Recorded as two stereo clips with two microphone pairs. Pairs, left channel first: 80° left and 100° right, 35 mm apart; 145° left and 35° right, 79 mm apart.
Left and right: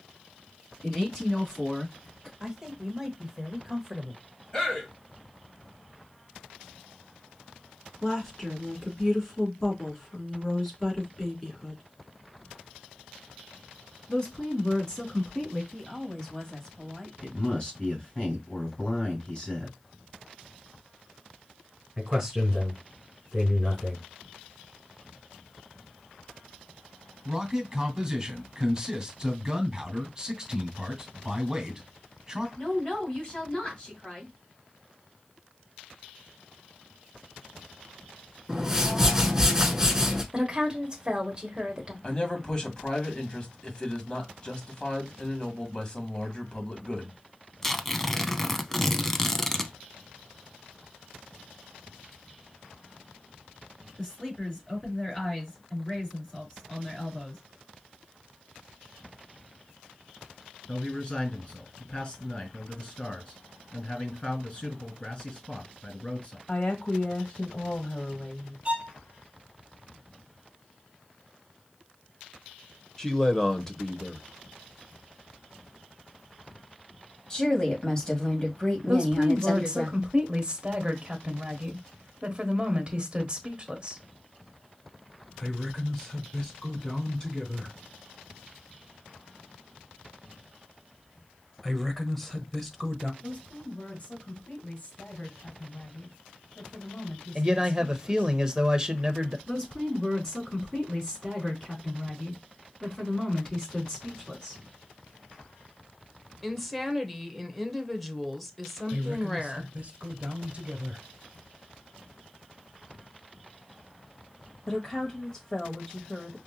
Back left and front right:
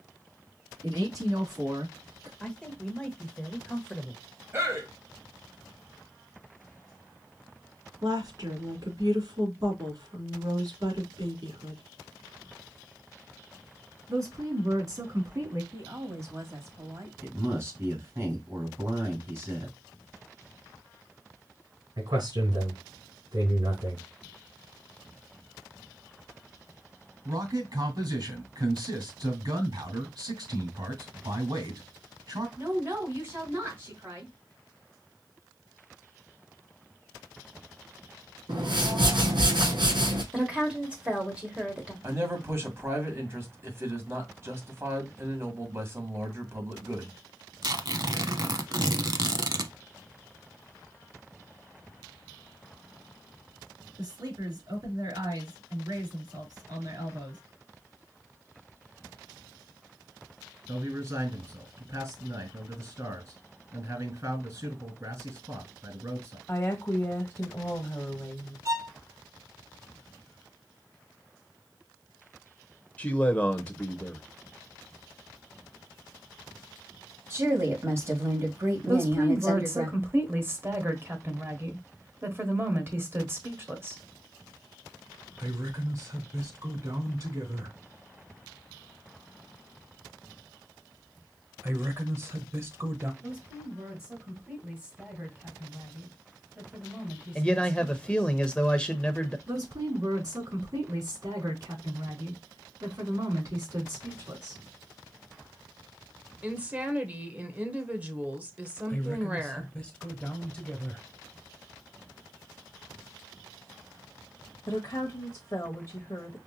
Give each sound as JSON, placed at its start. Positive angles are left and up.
{"t": 0.8, "sound": "a man speaking", "azimuth_deg": 0, "distance_m": 2.5}
{"t": 2.4, "sound": "a man speaking", "azimuth_deg": -165, "distance_m": 1.2}
{"t": 4.5, "sound": "a man speaking", "azimuth_deg": 15, "distance_m": 2.0}
{"t": 8.0, "sound": "a woman speaking", "azimuth_deg": -5, "distance_m": 3.0}
{"t": 14.1, "sound": "a woman speaking", "azimuth_deg": 5, "distance_m": 3.0}
{"t": 15.7, "sound": "a woman speaking", "azimuth_deg": 5, "distance_m": 2.5}
{"t": 17.2, "sound": "a man speaking", "azimuth_deg": 15, "distance_m": 3.0}
{"t": 22.0, "sound": "a man speaking", "azimuth_deg": -25, "distance_m": 2.5}
{"t": 27.2, "sound": "a man speaking", "azimuth_deg": -30, "distance_m": 2.5}
{"t": 32.6, "sound": "a woman speaking", "azimuth_deg": 15, "distance_m": 2.5}
{"t": 38.5, "sound": "a whoosh", "azimuth_deg": -25, "distance_m": 3.0}
{"t": 40.3, "sound": "a woman speaking", "azimuth_deg": -90, "distance_m": 1.5}
{"t": 42.0, "sound": "a man speaking", "azimuth_deg": 15, "distance_m": 1.9}
{"t": 47.6, "sound": "tearing paper", "azimuth_deg": -10, "distance_m": 0.6}
{"t": 54.0, "sound": "a woman speaking", "azimuth_deg": 0, "distance_m": 3.5}
{"t": 60.7, "sound": "a man speaking", "azimuth_deg": 10, "distance_m": 4.0}
{"t": 66.5, "sound": "a woman speaking", "azimuth_deg": 90, "distance_m": 1.5}
{"t": 68.7, "sound": "a violin", "azimuth_deg": -60, "distance_m": 1.0}
{"t": 73.0, "sound": "a man speaking", "azimuth_deg": 115, "distance_m": 0.9}
{"t": 77.3, "sound": "a woman speaking", "azimuth_deg": 10, "distance_m": 2.0}
{"t": 78.9, "sound": "a woman speaking", "azimuth_deg": -65, "distance_m": 1.3}
{"t": 85.4, "sound": "a woman speaking", "azimuth_deg": 5, "distance_m": 3.0}
{"t": 91.6, "sound": "a woman speaking", "azimuth_deg": -5, "distance_m": 1.1}
{"t": 93.2, "sound": "a woman speaking", "azimuth_deg": 30, "distance_m": 2.0}
{"t": 97.3, "sound": "a man speaking", "azimuth_deg": -155, "distance_m": 0.9}
{"t": 99.5, "sound": "a woman speaking", "azimuth_deg": 5, "distance_m": 3.5}
{"t": 106.4, "sound": "a woman speaking", "azimuth_deg": -5, "distance_m": 0.9}
{"t": 108.9, "sound": "a woman speaking", "azimuth_deg": -145, "distance_m": 1.6}
{"t": 114.7, "sound": "a woman speaking", "azimuth_deg": 130, "distance_m": 1.1}